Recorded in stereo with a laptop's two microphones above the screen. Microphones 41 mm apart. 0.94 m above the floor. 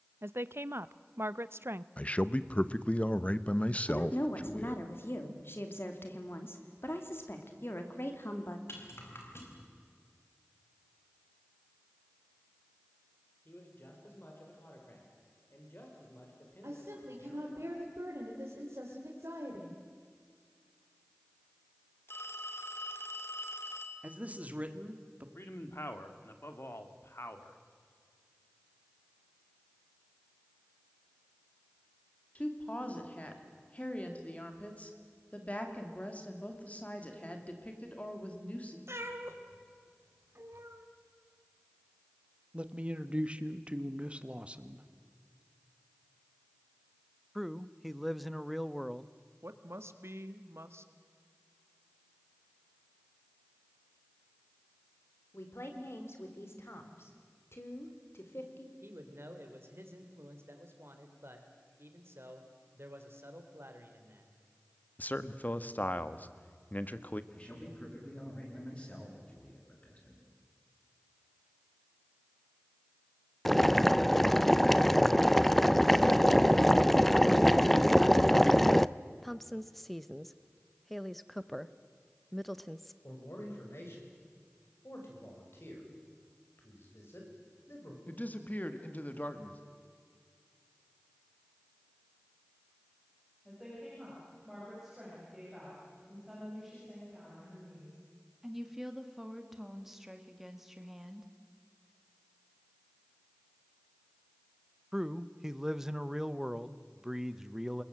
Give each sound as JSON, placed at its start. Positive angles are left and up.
{"t": 0.2, "sound": "a woman speaking", "side_deg": -65, "distance_m": 0.7}
{"t": 2.0, "sound": "a man speaking", "side_deg": 30, "distance_m": 0.6}
{"t": 3.9, "sound": "a woman speaking", "side_deg": 55, "distance_m": 2.5}
{"t": 8.7, "sound": "a rattle", "side_deg": 65, "distance_m": 4.0}
{"t": 13.4, "sound": "a man speaking", "side_deg": 55, "distance_m": 4.5}
{"t": 16.6, "sound": "a woman speaking", "side_deg": -85, "distance_m": 3.0}
{"t": 22.1, "sound": "a phone ringing", "side_deg": 60, "distance_m": 2.5}
{"t": 24.0, "sound": "a man speaking", "side_deg": -35, "distance_m": 1.6}
{"t": 25.4, "sound": "a man speaking", "side_deg": 70, "distance_m": 1.9}
{"t": 32.4, "sound": "a woman speaking", "side_deg": 30, "distance_m": 2.5}
{"t": 38.9, "sound": "a cat meowing", "side_deg": -80, "distance_m": 3.0}
{"t": 42.5, "sound": "a man speaking", "side_deg": -25, "distance_m": 1.6}
{"t": 47.4, "sound": "a man speaking", "side_deg": 0, "distance_m": 1.0}
{"t": 49.4, "sound": "a woman speaking", "side_deg": -75, "distance_m": 1.5}
{"t": 55.3, "sound": "a woman speaking", "side_deg": 65, "distance_m": 4.0}
{"t": 58.8, "sound": "a man speaking", "side_deg": -65, "distance_m": 3.0}
{"t": 65.0, "sound": "a man speaking", "side_deg": 40, "distance_m": 1.4}
{"t": 67.3, "sound": "a man speaking", "side_deg": 30, "distance_m": 9.0}
{"t": 73.5, "sound": "boiling", "side_deg": 5, "distance_m": 0.5}
{"t": 79.2, "sound": "a woman speaking", "side_deg": 0, "distance_m": 0.6}
{"t": 83.0, "sound": "a man speaking", "side_deg": 60, "distance_m": 6.0}
{"t": 88.1, "sound": "a man speaking", "side_deg": 40, "distance_m": 2.0}
{"t": 93.5, "sound": "a woman speaking", "side_deg": -5, "distance_m": 6.5}
{"t": 98.4, "sound": "a woman speaking", "side_deg": -5, "distance_m": 1.7}
{"t": 104.9, "sound": "a man speaking", "side_deg": -10, "distance_m": 0.8}